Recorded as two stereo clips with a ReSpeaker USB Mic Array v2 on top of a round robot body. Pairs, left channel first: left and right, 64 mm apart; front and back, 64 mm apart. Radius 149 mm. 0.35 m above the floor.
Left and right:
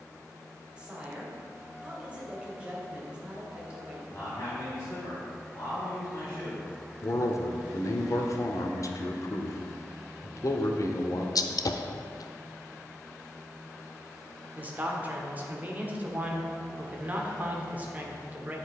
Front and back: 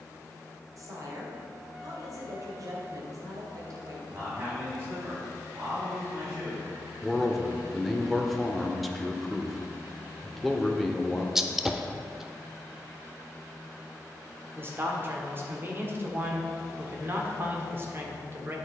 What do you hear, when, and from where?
0.8 s a woman speaking: 160° right, 3 m
4.1 s a man speaking: 135° left, 3 m
7.0 s a man speaking: 90° left, 1.3 m
11.3 s a gunshot: 95° left, 0.6 m
14.6 s a man speaking: 140° right, 1.9 m